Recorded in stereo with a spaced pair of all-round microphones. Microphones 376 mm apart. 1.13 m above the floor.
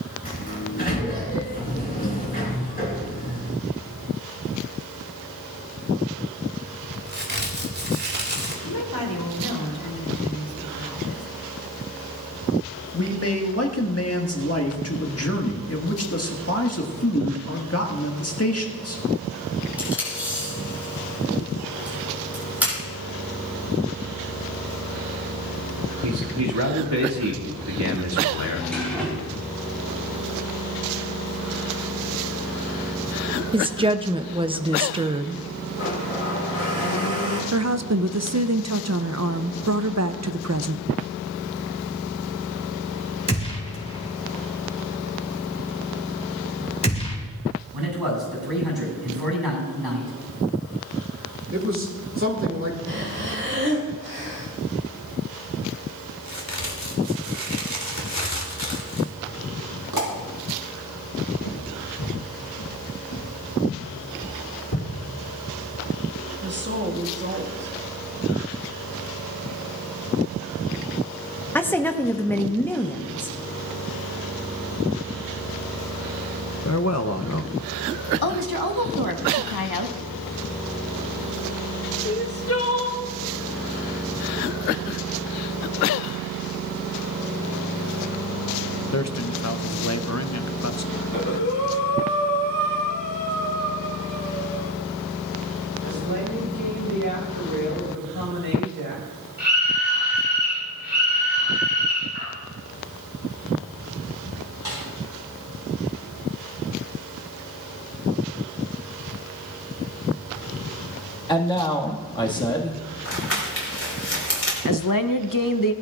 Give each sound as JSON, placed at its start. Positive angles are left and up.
{"t": 0.2, "sound": "a sliding door", "side_deg": 20, "distance_m": 3.5}
{"t": 7.0, "sound": "a crack", "side_deg": -25, "distance_m": 2.0}
{"t": 8.6, "sound": "a woman speaking", "side_deg": 65, "distance_m": 3.5}
{"t": 12.9, "sound": "a man speaking", "side_deg": 40, "distance_m": 1.7}
{"t": 19.8, "sound": "tape being pulled", "side_deg": -5, "distance_m": 7.0}
{"t": 26.0, "sound": "a man speaking", "side_deg": -80, "distance_m": 2.0}
{"t": 28.5, "sound": "a drawer", "side_deg": 5, "distance_m": 5.0}
{"t": 33.5, "sound": "a woman speaking", "side_deg": -15, "distance_m": 0.6}
{"t": 35.8, "sound": "a blender", "side_deg": 40, "distance_m": 4.0}
{"t": 37.5, "sound": "a woman speaking", "side_deg": -45, "distance_m": 0.5}
{"t": 43.3, "sound": "a gunshot", "side_deg": 15, "distance_m": 1.9}
{"t": 47.7, "sound": "a man speaking", "side_deg": -80, "distance_m": 6.0}
{"t": 51.5, "sound": "a man speaking", "side_deg": -35, "distance_m": 2.5}
{"t": 52.9, "sound": "breathing", "side_deg": -30, "distance_m": 2.5}
{"t": 56.2, "sound": "a crack", "side_deg": 45, "distance_m": 1.9}
{"t": 59.9, "sound": "a pop", "side_deg": -70, "distance_m": 3.5}
{"t": 61.4, "sound": "footsteps", "side_deg": 65, "distance_m": 2.5}
{"t": 66.4, "sound": "a woman speaking", "side_deg": -30, "distance_m": 1.8}
{"t": 71.5, "sound": "a woman speaking", "side_deg": 5, "distance_m": 1.0}
{"t": 76.7, "sound": "a man speaking", "side_deg": 45, "distance_m": 0.7}
{"t": 78.2, "sound": "a woman speaking", "side_deg": -70, "distance_m": 1.4}
{"t": 82.0, "sound": "crying", "side_deg": 35, "distance_m": 1.1}
{"t": 88.9, "sound": "a man speaking", "side_deg": 45, "distance_m": 0.6}
{"t": 91.0, "sound": "breathing", "side_deg": 50, "distance_m": 3.0}
{"t": 95.8, "sound": "a woman speaking", "side_deg": -75, "distance_m": 5.5}
{"t": 99.4, "sound": "a scream", "side_deg": -25, "distance_m": 7.0}
{"t": 104.7, "sound": "a snare drum", "side_deg": -70, "distance_m": 5.0}
{"t": 111.3, "sound": "a man speaking", "side_deg": 10, "distance_m": 1.8}
{"t": 113.0, "sound": "crumpling", "side_deg": 40, "distance_m": 4.5}
{"t": 114.7, "sound": "a woman speaking", "side_deg": 55, "distance_m": 0.8}